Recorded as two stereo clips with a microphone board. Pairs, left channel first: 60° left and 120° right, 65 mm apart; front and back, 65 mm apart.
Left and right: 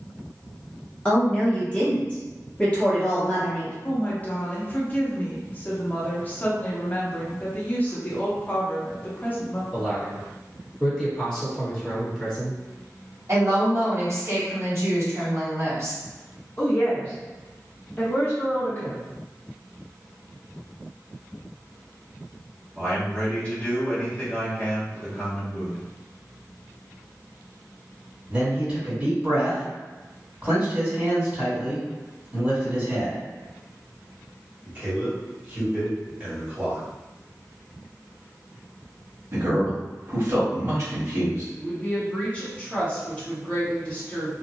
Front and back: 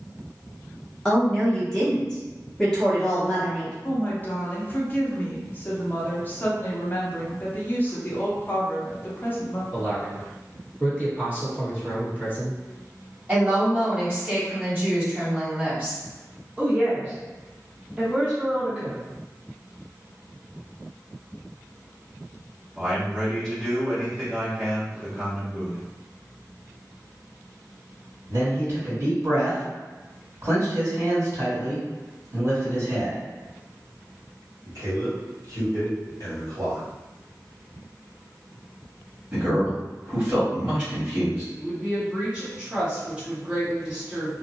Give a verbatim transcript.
"Oh, no, you didn't," retorted Old Mother Nature. "Oh, my darling, forgive me," said the mother, suddenly remembering that the use of the old proverb at the present moment. Elaborate. Wrote the apostle from his Roman prison? A low moan escaped from the Jew's trembling lips. "Oh, yes. And where's Veronica?" "I am ready to do anything I can for the common good." Then he took a deep breath, clenched his hands tightly, and lifted his head. Caleb, Cupid, and Claude. The girl, who felt much confused. "It would be a breach of trust which would greatly disturb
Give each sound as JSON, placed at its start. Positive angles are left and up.
{"t": 1.1, "sound": "a woman speaking", "azimuth_deg": 55, "distance_m": 1.0}
{"t": 3.8, "sound": "a woman speaking", "azimuth_deg": 25, "distance_m": 0.8}
{"t": 9.7, "sound": "a man speaking", "azimuth_deg": 135, "distance_m": 1.5}
{"t": 13.3, "sound": "a woman speaking", "azimuth_deg": -125, "distance_m": 1.5}
{"t": 16.6, "sound": "a woman speaking", "azimuth_deg": 105, "distance_m": 1.0}
{"t": 22.8, "sound": "a man speaking", "azimuth_deg": 60, "distance_m": 1.1}
{"t": 28.3, "sound": "a man speaking", "azimuth_deg": -175, "distance_m": 2.0}
{"t": 34.6, "sound": "a man speaking", "azimuth_deg": -175, "distance_m": 1.8}
{"t": 39.3, "sound": "a man speaking", "azimuth_deg": -120, "distance_m": 1.4}
{"t": 41.6, "sound": "a woman speaking", "azimuth_deg": 115, "distance_m": 1.4}